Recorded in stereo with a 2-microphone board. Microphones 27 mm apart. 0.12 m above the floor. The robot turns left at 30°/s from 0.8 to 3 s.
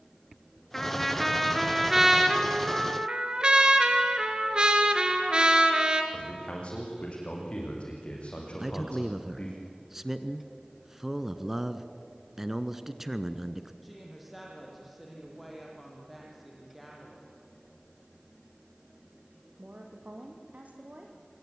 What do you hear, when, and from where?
0.7 s a trumpet: 15° left, 2 m; by 6.0 s 50° right, 2 m
6.1 s a man speaking: 45° left (ahead or behind), 7 m
8.6 s a man speaking: 15° right (ahead or behind), 1.2 m
13.8 s a woman speaking: centre (ahead or behind), 4.5 m
19.6 s a woman speaking: 65° right (ahead or behind), 4.5 m